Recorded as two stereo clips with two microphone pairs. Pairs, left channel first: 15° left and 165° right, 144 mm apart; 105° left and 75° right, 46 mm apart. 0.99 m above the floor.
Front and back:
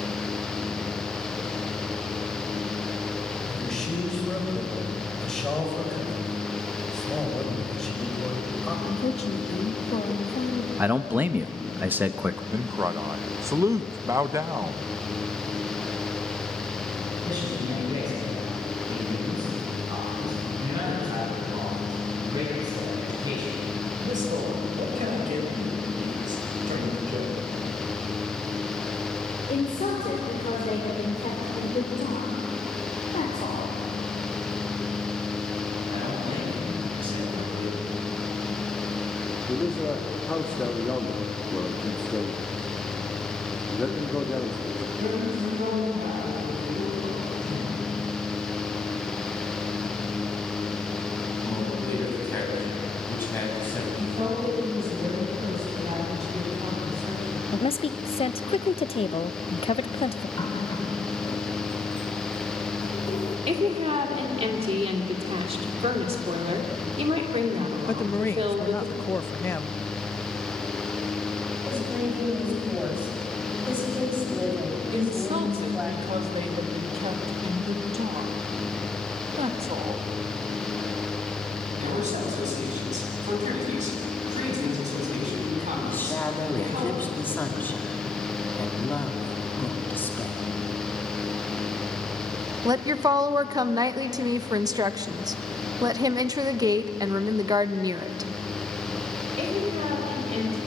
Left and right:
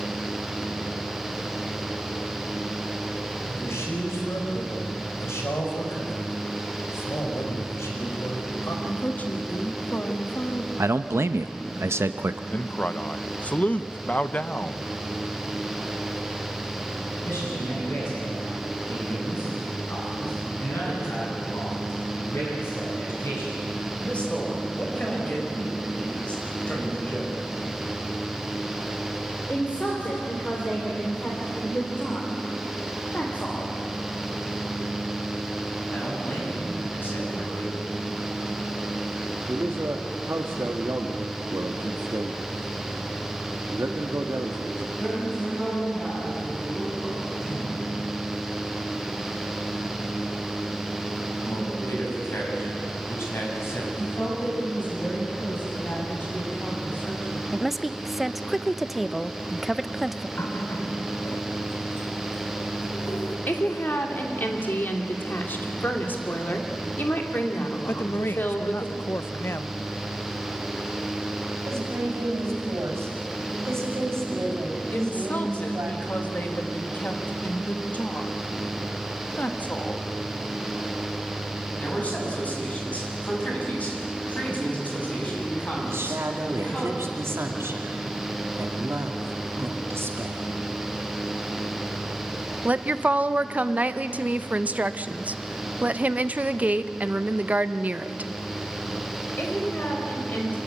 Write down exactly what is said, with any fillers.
The shoes were little, the shawl for cutting, smaller because she worked. Unfortunately, for I don't blame you, I said quickly. Then cried I, salute, bow down. Insulted because they have been kept a good time. That's all. There is a house down yonder where I keep staying. Let them go downstairs. It must be sent quickly to table and covered plentifully. If you have an empty and detached furnace boiler, you might bring that along. But the Marines, filled with not the core for him. Insulted because they would be kept in good time. That's all. Our associations, fraternities, trades association becomes shadow eclipse the sunshine, and love will despair. Let your follower come nightly to me for instructions. Let him enter the gate and remain in the garden near it. If you have an empty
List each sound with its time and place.
3.5 s a man speaking: 100° left, 4.5 m
8.8 s a woman speaking: 55° left, 1.5 m
10.8 s a man speaking: 90° right, 0.6 m
12.5 s a man speaking: 140° left, 0.6 m
17.2 s a man speaking: 135° left, 8.5 m
24.0 s a man speaking: 170° left, 5.5 m
29.5 s a woman speaking: 50° left, 3 m
35.9 s a man speaking: 145° left, 8 m
39.4 s a man speaking: 70° right, 1.7 m
45.0 s a man speaking: straight behind, 9.5 m
51.4 s a man speaking: 90° left, 5 m
54.0 s a woman speaking: 150° left, 5.5 m
57.5 s a woman speaking: 10° left, 0.6 m
60.4 s a running tap: 75° left, 2 m
63.5 s a woman speaking: 150° left, 2 m
67.9 s a woman speaking: 85° left, 0.5 m
71.7 s a woman speaking: 90° right, 6.5 m
74.9 s a woman speaking: 155° left, 1.7 m
81.8 s a man speaking: 160° left, 6.5 m
85.9 s a woman speaking: 60° right, 2.5 m
92.7 s a woman speaking: 115° right, 0.8 m
99.4 s a woman speaking: 150° left, 5.5 m